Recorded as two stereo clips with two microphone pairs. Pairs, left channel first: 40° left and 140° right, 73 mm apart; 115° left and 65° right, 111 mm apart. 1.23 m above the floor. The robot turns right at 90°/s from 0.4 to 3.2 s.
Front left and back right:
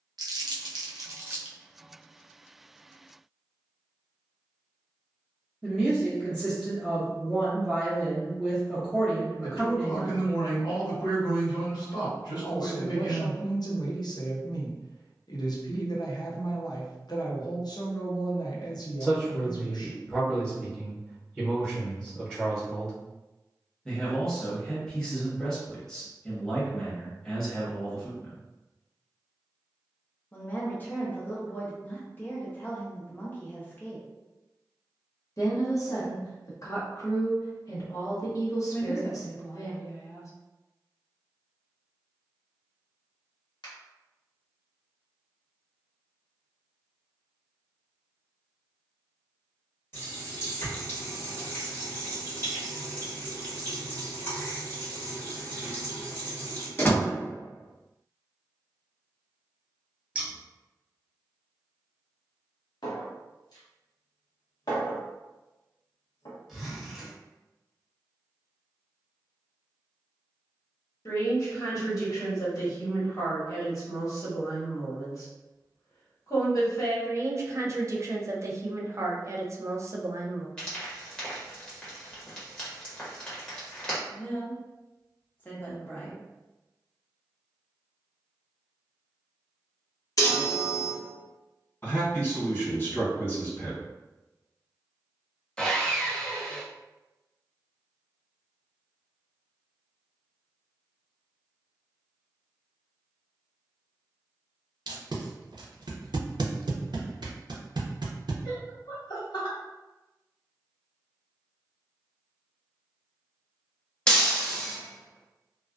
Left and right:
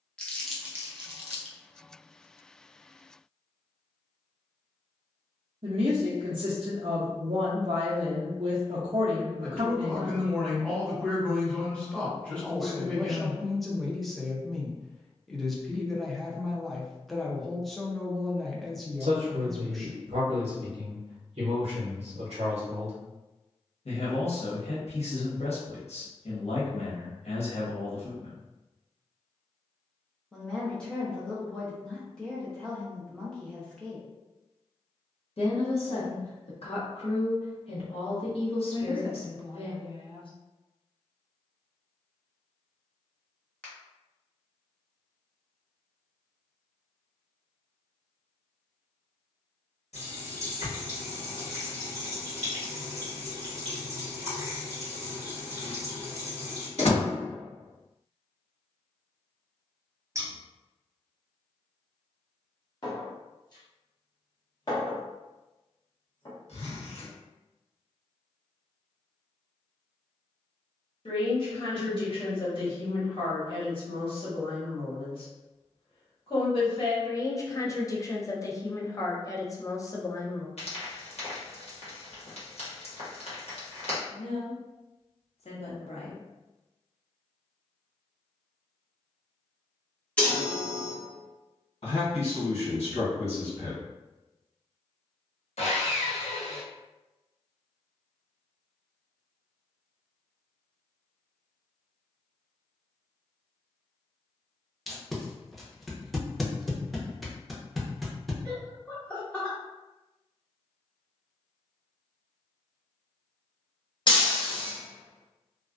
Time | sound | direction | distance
0.2 | crumpling | 165° right | 0.6 m
5.6 | a woman speaking | 55° right | 0.5 m
9.4 | a man speaking | 35° left | 1.1 m
12.4 | a woman speaking | 25° left | 0.5 m
19.0 | a man speaking | 55° right | 0.7 m
23.9 | a man speaking | 125° left | 1.0 m
30.3 | a woman speaking | 50° left | 0.5 m
35.4 | a woman speaking | 85° left | 0.9 m
38.7 | a woman speaking | 85° left | 0.6 m
43.6 | a finger snap | 40° left | 0.8 m
49.9 | a running tap | 100° left | 1.3 m
56.8 | a door slam | 105° left | 1.5 m
60.1 | scissors | 90° right | 0.5 m
62.8 | a clink | 65° left | 0.9 m
66.5 | a zipper | 135° left | 0.9 m
71.0 | a woman speaking | 80° left | 1.3 m
77.0 | a woman speaking | 175° left | 0.5 m
80.6 | frying | 120° left | 1.0 m
84.1 | a woman speaking | 105° left | 0.9 m
90.2 | a chime | 40° left | 0.9 m
91.8 | a man speaking | 105° left | 1.6 m
95.6 | sawing | 125° left | 0.6 m
104.9 | tape being pulled | 155° right | 0.5 m
108.5 | laughter | 40° left | 0.9 m
114.1 | breaking glass | 120° left | 0.7 m